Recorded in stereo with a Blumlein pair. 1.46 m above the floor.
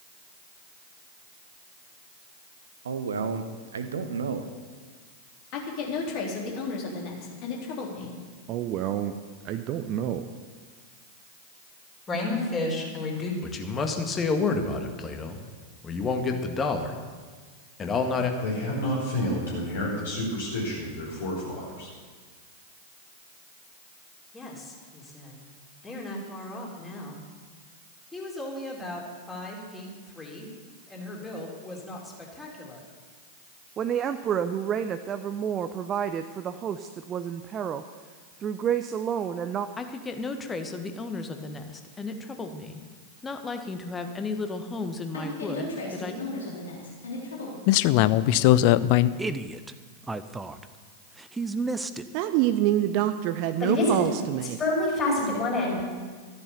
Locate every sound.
2.9 s a man speaking: 65° right, 1.0 m
5.5 s a woman speaking: 40° left, 3.5 m
8.5 s a man speaking: 40° right, 0.7 m
12.1 s a woman speaking: 25° left, 4.5 m
13.4 s a man speaking: 20° left, 1.8 m
18.4 s a man speaking: 60° left, 4.5 m
24.3 s a woman speaking: 15° left, 4 m
28.1 s a woman speaking: 10° left, 4 m
33.8 s a woman speaking: 25° right, 0.6 m
39.8 s a woman speaking: 15° left, 1.4 m
45.1 s a woman speaking: 70° left, 3 m
47.7 s a man speaking: 45° left, 0.5 m
49.2 s a man speaking: 10° right, 0.8 m
52.1 s a woman speaking: 45° right, 0.6 m
53.6 s a woman speaking: 25° left, 6 m